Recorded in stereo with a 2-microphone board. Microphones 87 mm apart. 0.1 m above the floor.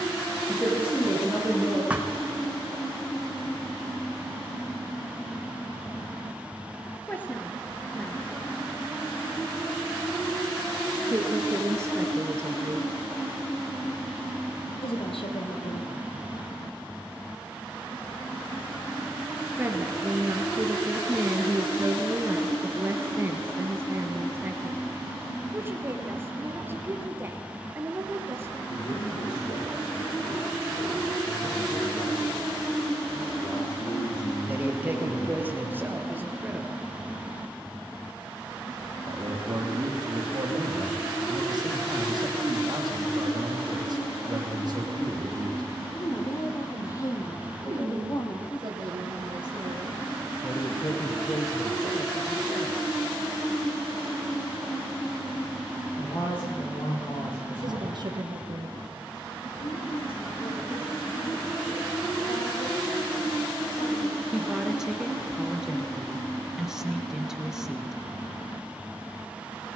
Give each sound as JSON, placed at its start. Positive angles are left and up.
{"t": 0.5, "sound": "a woman speaking", "side_deg": 20, "distance_m": 5.0}
{"t": 1.9, "sound": "a thud", "side_deg": -15, "distance_m": 2.0}
{"t": 6.9, "sound": "a woman speaking", "side_deg": 20, "distance_m": 1.8}
{"t": 11.1, "sound": "a woman speaking", "side_deg": -30, "distance_m": 1.2}
{"t": 14.8, "sound": "a woman speaking", "side_deg": 70, "distance_m": 3.0}
{"t": 19.6, "sound": "a woman speaking", "side_deg": -25, "distance_m": 1.6}
{"t": 25.5, "sound": "a woman speaking", "side_deg": -25, "distance_m": 2.5}
{"t": 28.7, "sound": "a man speaking", "side_deg": 70, "distance_m": 5.5}
{"t": 34.5, "sound": "a man speaking", "side_deg": -20, "distance_m": 2.5}
{"t": 39.1, "sound": "a man speaking", "side_deg": -45, "distance_m": 3.5}
{"t": 45.7, "sound": "a woman speaking", "side_deg": 35, "distance_m": 2.5}
{"t": 47.6, "sound": "a woman speaking", "side_deg": -50, "distance_m": 5.0}
{"t": 50.4, "sound": "a man speaking", "side_deg": 40, "distance_m": 2.5}
{"t": 56.0, "sound": "a man speaking", "side_deg": 55, "distance_m": 7.0}
{"t": 57.6, "sound": "a woman speaking", "side_deg": -50, "distance_m": 2.5}
{"t": 59.6, "sound": "a woman speaking", "side_deg": 70, "distance_m": 5.0}
{"t": 64.3, "sound": "a woman speaking", "side_deg": -5, "distance_m": 1.8}